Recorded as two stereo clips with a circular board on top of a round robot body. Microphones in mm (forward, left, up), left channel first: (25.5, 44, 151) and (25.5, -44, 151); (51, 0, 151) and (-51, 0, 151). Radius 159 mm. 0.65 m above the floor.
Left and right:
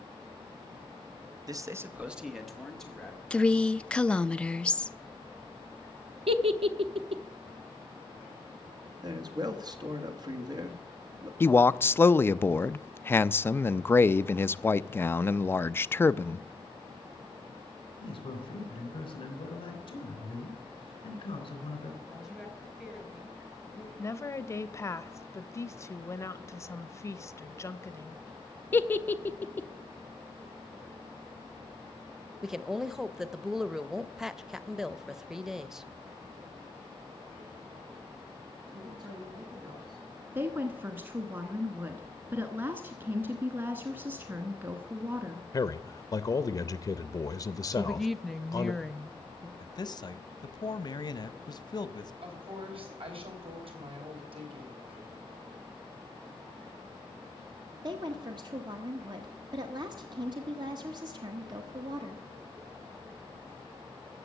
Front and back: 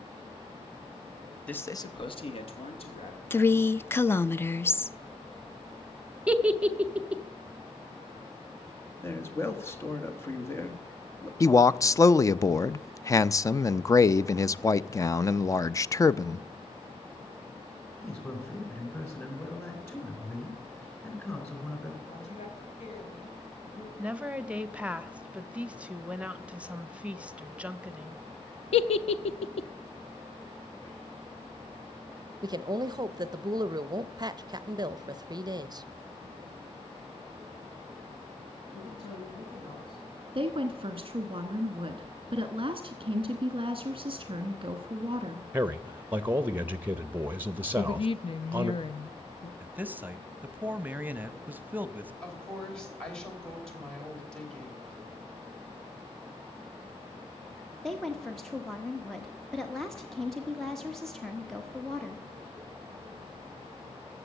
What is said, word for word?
Three kilometers. There's wealth stored up for you there. He walked slowly aboard, handsome and grave in his white gown and large turban. Never a day passed but these two went out to some feast or junketing. We can only hope that the Boolaroo won't patch Captain Bill for three days. They went first for water and wood, but at last it came to be Lazarus's turn to go for water. Harry, like all the educated boys of the South... So the evening nearing. At this sight, the poor marionette was filled with... Of course, I shall go to my old digging. They went first for water and wood, but at last it came to be Lazarus's turn to go for water.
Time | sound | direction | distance
1.5 | a man speaking | 75° right | 1.0 m
3.3 | a woman speaking | 25° left | 0.5 m
6.3 | a giggle | 100° right | 0.7 m
9.0 | a man speaking | 60° right | 1.8 m
11.4 | a man speaking | 35° left | 0.6 m
18.0 | a man speaking | 70° left | 4 m
22.1 | a woman speaking | 5° right | 4 m
24.0 | a woman speaking | 110° left | 1.0 m
28.7 | a giggle | 20° left | 0.5 m
32.4 | a woman speaking | 170° right | 0.8 m
38.7 | a man speaking | 50° right | 6 m
40.4 | a woman speaking | 145° right | 1.3 m
45.5 | a man speaking | 115° left | 0.7 m
47.7 | a woman speaking | 5° left | 0.8 m
49.6 | a man speaking | 110° left | 0.9 m
52.2 | a woman speaking | 85° right | 3 m
57.8 | a woman speaking | 85° right | 1.2 m